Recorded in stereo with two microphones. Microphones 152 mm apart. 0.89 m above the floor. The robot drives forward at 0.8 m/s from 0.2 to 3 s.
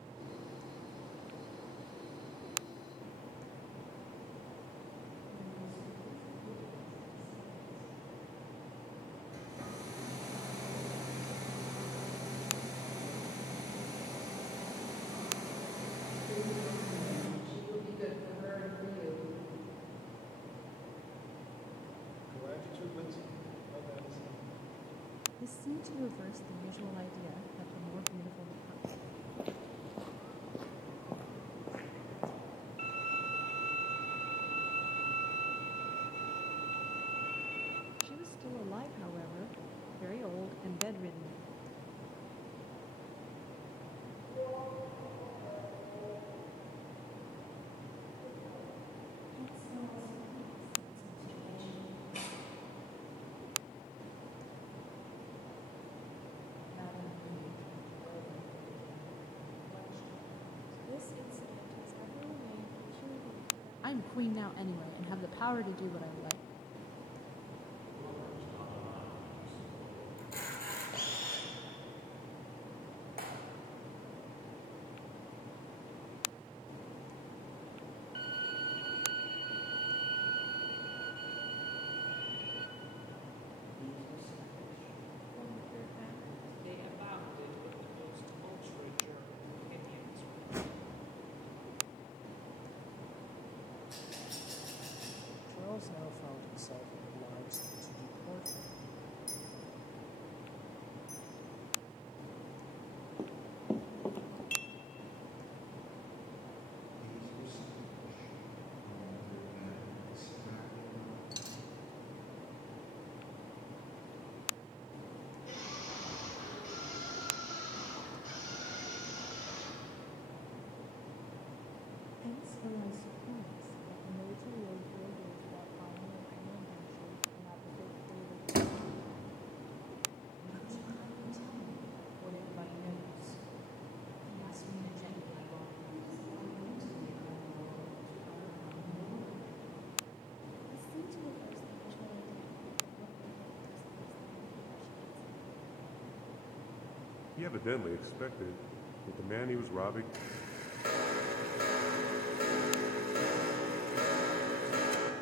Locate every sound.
5.3 s a woman speaking: 70° right (ahead or behind), 8.5 m
9.3 s a hair dryer: 25° right (ahead or behind), 3 m
16.3 s a woman speaking: 5° left (ahead or behind), 4.5 m
22.2 s a man speaking: 5° right (ahead or behind), 4 m
25.4 s a woman speaking: 20° right (ahead or behind), 0.7 m
28.8 s footsteps: 20° right (ahead or behind), 1.0 m; by 32.3 s 20° left (ahead or behind), 2.5 m
32.8 s a violin: 50° right (ahead or behind), 0.8 m
38.0 s a woman speaking: 10° right (ahead or behind), 0.6 m
44.3 s a shout: 45° left (ahead or behind), 9.5 m
49.3 s a woman speaking: 85° right, 5.5 m
52.1 s tearing paper: 55° left (ahead or behind), 3 m
56.7 s a woman speaking: 25° left (ahead or behind), 4.5 m
60.9 s a woman speaking: 35° right (ahead or behind), 1.4 m
63.8 s a woman speaking: 25° left (ahead or behind), 0.5 m
67.8 s a man speaking: 45° right (ahead or behind), 8.5 m
70.2 s a camera shutter: 75° left (ahead or behind), 4 m
73.2 s a clap: 75° right (ahead or behind), 1.6 m
78.2 s a violin: 70° left (ahead or behind), 1.2 m
83.8 s a man speaking: 15° left (ahead or behind), 1.4 m
86.6 s a woman speaking: 50° right (ahead or behind), 2.5 m
90.5 s a whoosh: 15° right (ahead or behind), 0.8 m
93.9 s a rattle: 5° right (ahead or behind), 9.5 m
95.5 s a man speaking: 20° left (ahead or behind), 0.7 m
97.5 s a clink: 5° right (ahead or behind), 8 m
103.2 s running footsteps: 30° right (ahead or behind), 1.0 m; by 104.4 s 20° left (ahead or behind), 1.3 m
104.5 s dishes clattering: 70° left (ahead or behind), 0.7 m
107.0 s a man speaking: 75° left (ahead or behind), 7 m
111.3 s a dropped coin: 30° right (ahead or behind), 1.1 m
115.5 s a scream: 60° left (ahead or behind), 6 m
122.2 s a woman speaking: 65° left (ahead or behind), 0.8 m
124.0 s a woman speaking: 20° right (ahead or behind), 0.7 m
128.5 s a door slam: 85° right, 1.0 m
130.4 s a woman speaking: 20° right (ahead or behind), 3.5 m
135.9 s a woman speaking: 25° right (ahead or behind), 9 m
140.7 s a woman speaking: 50° left (ahead or behind), 2 m
147.4 s a man speaking: 15° left (ahead or behind), 0.6 m
150.1 s a chime: 80° right, 1.6 m